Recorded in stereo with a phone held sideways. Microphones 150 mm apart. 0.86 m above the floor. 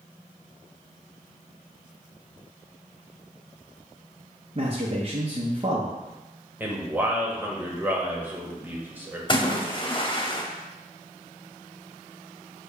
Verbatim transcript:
Masturbation soon followed. And wild hunger drives over beauty, sir.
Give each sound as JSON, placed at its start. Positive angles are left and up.
{"t": 4.5, "sound": "a man speaking", "side_deg": -40, "distance_m": 0.8}
{"t": 6.6, "sound": "a man speaking", "side_deg": -15, "distance_m": 1.0}
{"t": 9.3, "sound": "a splash", "side_deg": 35, "distance_m": 0.8}